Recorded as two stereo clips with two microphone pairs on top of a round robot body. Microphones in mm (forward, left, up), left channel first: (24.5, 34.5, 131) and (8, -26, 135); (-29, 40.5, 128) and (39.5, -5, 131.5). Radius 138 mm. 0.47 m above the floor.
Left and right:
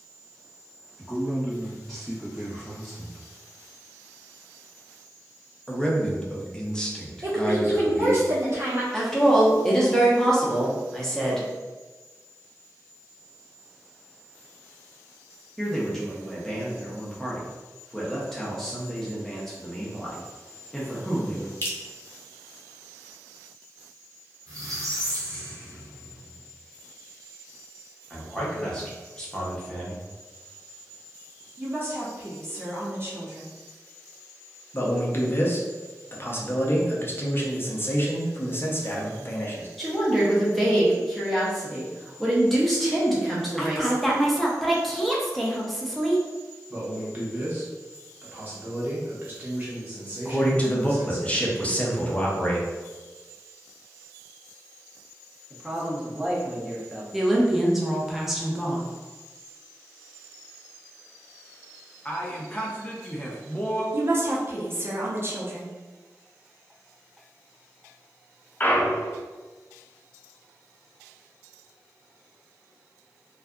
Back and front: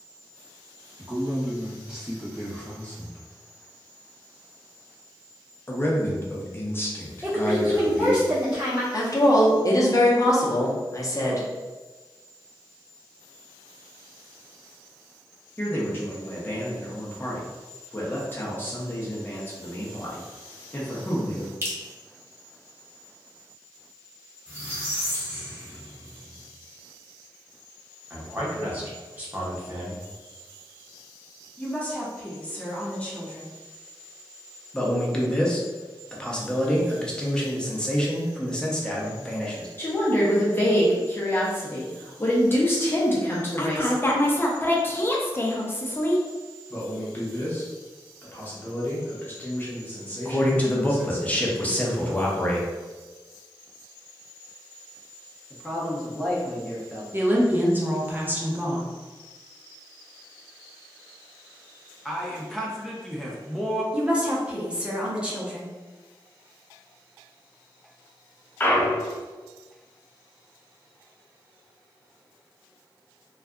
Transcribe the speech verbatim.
Go around them to see that they are fastened. A remnant of instinct. It could be even worse than the time I... After all, it is very possible, I said. Here they were joined by a band of their own party, who had left Taos some days in advance for the main line, and for whom they were... I'm quite dressed, responded Fanny. You must have pity, sir, on the children. But when we do this, the possibility of distinguishing the sensation from the sense data vanishes. She wondered with a vague curiosity what induced him to come to the race. I thought of that myself, but I can't stay home, Cicely. But when we do this, the possibility of distinguishing the sensation... According to the booklet, the ship was simple to operate. The problems of life, my dear fellow. The Olympians are all past and gone. I am confident you have more... You must have pity, sir, on the children.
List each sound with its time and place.
1.0 s a man speaking: 5° left, 1.5 m; by 3.2 s 170° left, 1.5 m
5.7 s a man speaking: 135° left, 0.7 m
7.2 s a woman speaking: 100° right, 1.0 m
8.9 s a woman speaking: 150° left, 0.9 m
15.6 s a man speaking: 145° left, 0.8 m
21.6 s dripping: 25° left, 1.0 m
24.5 s a squeak: 100° right, 1.1 m
28.1 s a man speaking: 15° left, 1.2 m
31.6 s a woman speaking: 145° right, 1.2 m
34.7 s a man speaking: 75° left, 0.8 m
39.8 s a woman speaking: 155° left, 0.8 m
43.6 s a woman speaking: 155° left, 0.7 m
46.7 s a man speaking: 155° right, 0.8 m
50.2 s a man speaking: 100° left, 0.8 m
55.5 s a man speaking: 170° right, 0.9 m
57.1 s a woman speaking: 15° right, 0.7 m
62.0 s a man speaking: 70° left, 0.7 m
63.9 s a woman speaking: 105° right, 0.8 m
68.6 s a clunk: 100° left, 0.6 m